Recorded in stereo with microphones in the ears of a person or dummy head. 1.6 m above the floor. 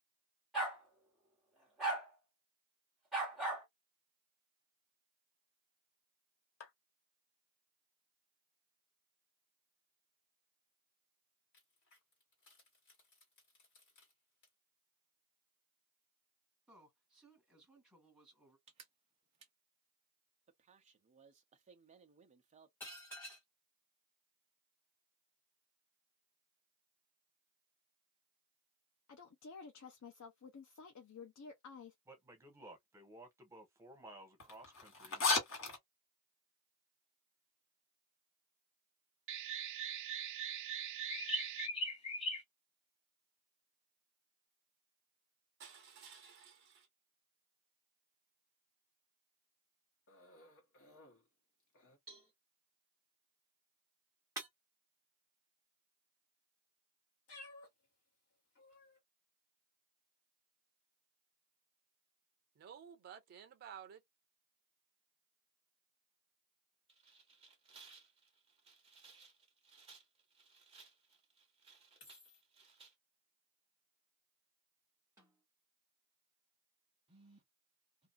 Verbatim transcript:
So, soon as one trouble was over... The passion was a thing men and women felt... I don't dare to trust myself within sight of your dear eyes. But by good luck, they walked above four miles across country... No but in about it.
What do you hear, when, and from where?
0.5 s a dog barking: centre (ahead or behind), 1.4 m
6.6 s a clap: 60° left (ahead or behind), 1.7 m
11.5 s a crack: 45° left (ahead or behind), 1.6 m
16.7 s a man speaking: 5° right (ahead or behind), 1.8 m
18.7 s crushing: 30° right (ahead or behind), 0.7 m
20.5 s a man speaking: 35° right (ahead or behind), 0.6 m
22.8 s dishes clattering: 10° left (ahead or behind), 1.0 m
29.1 s a woman speaking: 90° left, 0.7 m
32.0 s a man speaking: 15° right (ahead or behind), 0.7 m
34.4 s a zipper: 60° left (ahead or behind), 1.9 m
39.3 s an alarm: 65° right (ahead or behind), 0.5 m
41.1 s a bird: 30° left (ahead or behind), 0.7 m
45.6 s crushing: 50° right (ahead or behind), 0.8 m
50.1 s a cough: 65° left (ahead or behind), 1.2 m
52.1 s a cowbell: 5° left (ahead or behind), 1.9 m
54.4 s breaking glass: 15° right (ahead or behind), 1.2 m
57.3 s a cat meowing: 55° left (ahead or behind), 1.7 m
62.5 s a woman speaking: 50° right (ahead or behind), 0.5 m
66.9 s tearing paper: 30° right (ahead or behind), 1.0 m
72.0 s a dropped coin: 50° left (ahead or behind), 1.5 m
75.2 s a snare drum: 15° right (ahead or behind), 1.4 m
77.1 s a phone buzzing: 30° right (ahead or behind), 0.8 m